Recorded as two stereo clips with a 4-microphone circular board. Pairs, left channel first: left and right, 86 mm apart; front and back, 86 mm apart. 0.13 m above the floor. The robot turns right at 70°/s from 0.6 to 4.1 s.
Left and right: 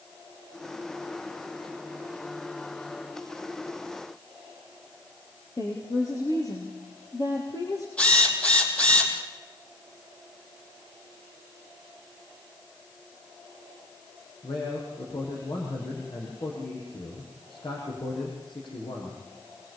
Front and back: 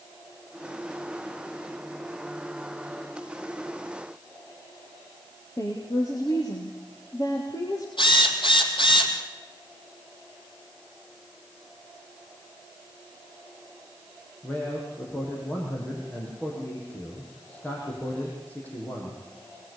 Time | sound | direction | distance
5.6 | a woman speaking | 45° left | 4 m
8.0 | a drill | 15° left | 4.5 m
14.4 | a man speaking | 70° left | 7 m